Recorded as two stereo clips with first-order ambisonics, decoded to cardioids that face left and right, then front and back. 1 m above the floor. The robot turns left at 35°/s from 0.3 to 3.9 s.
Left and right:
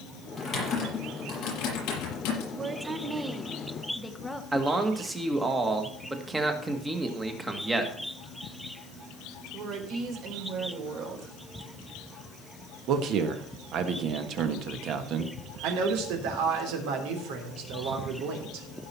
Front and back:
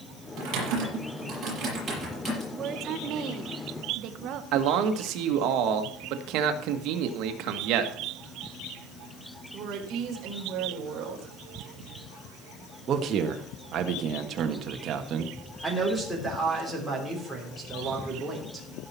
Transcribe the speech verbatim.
Words aren't made, they grow. I long to see you all, but cannot conveniently come yet. We're at ease anywhere in the world. Look here, I began, turning to the captain. I noticed that the eyes of my new friends no longer blinked.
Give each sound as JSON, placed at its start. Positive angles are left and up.
{"t": 0.4, "sound": "typing on a keyboard", "azimuth_deg": 155, "distance_m": 6.5}
{"t": 2.5, "sound": "a woman speaking", "azimuth_deg": -140, "distance_m": 0.8}
{"t": 4.5, "sound": "a man speaking", "azimuth_deg": -165, "distance_m": 1.5}
{"t": 9.5, "sound": "a woman speaking", "azimuth_deg": -130, "distance_m": 3.0}
{"t": 12.9, "sound": "a man speaking", "azimuth_deg": -130, "distance_m": 1.4}
{"t": 15.6, "sound": "a man speaking", "azimuth_deg": -90, "distance_m": 3.5}